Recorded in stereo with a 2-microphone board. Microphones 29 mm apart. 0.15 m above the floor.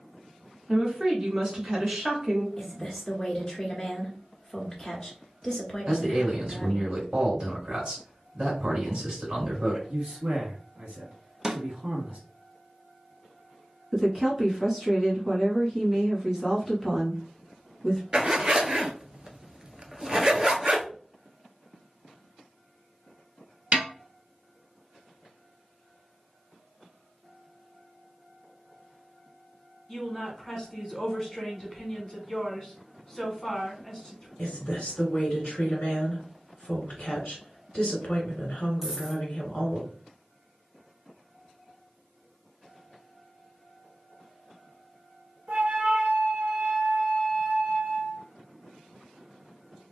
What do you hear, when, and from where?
0.7 s a woman speaking: 30° right (ahead or behind), 1.4 m
2.6 s a woman speaking: 20° left (ahead or behind), 1.5 m
5.9 s a man speaking: 40° right (ahead or behind), 2 m
9.9 s a man speaking: 55° right (ahead or behind), 1.7 m
11.4 s a snare drum: 20° right (ahead or behind), 0.7 m
13.9 s a woman speaking: 15° right (ahead or behind), 1.2 m
18.1 s a zipper: 30° right (ahead or behind), 0.5 m
23.7 s a snare drum: 50° right (ahead or behind), 1.4 m
29.9 s a woman speaking: 20° left (ahead or behind), 1.1 m
34.4 s a woman speaking: 50° left (ahead or behind), 1.5 m
38.8 s a dropped coin: 20° right (ahead or behind), 0.8 m
45.5 s a flute: 55° right (ahead or behind), 0.8 m